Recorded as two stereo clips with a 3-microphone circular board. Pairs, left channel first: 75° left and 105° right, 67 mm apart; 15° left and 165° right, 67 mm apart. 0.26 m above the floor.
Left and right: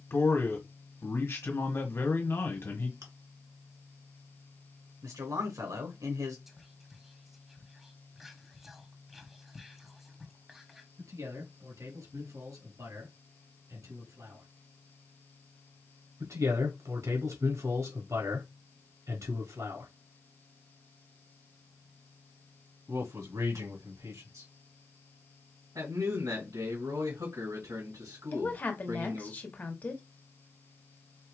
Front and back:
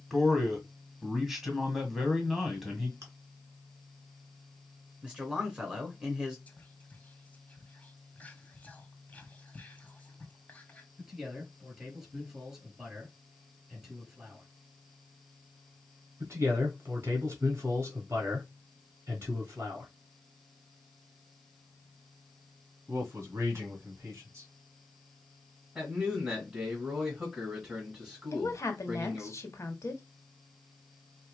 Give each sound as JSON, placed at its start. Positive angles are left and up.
{"t": 0.1, "sound": "a man speaking", "azimuth_deg": 110, "distance_m": 1.8}
{"t": 3.0, "sound": "chewing", "azimuth_deg": -130, "distance_m": 1.7}
{"t": 5.0, "sound": "a man speaking", "azimuth_deg": -90, "distance_m": 2.5}
{"t": 6.5, "sound": "whispering", "azimuth_deg": -25, "distance_m": 1.0}
{"t": 11.0, "sound": "a man speaking", "azimuth_deg": -85, "distance_m": 3.5}
{"t": 16.2, "sound": "a man speaking", "azimuth_deg": -120, "distance_m": 2.5}
{"t": 22.9, "sound": "a man speaking", "azimuth_deg": -125, "distance_m": 2.5}
{"t": 25.8, "sound": "a man speaking", "azimuth_deg": -90, "distance_m": 3.0}
{"t": 28.3, "sound": "a woman speaking", "azimuth_deg": 20, "distance_m": 1.4}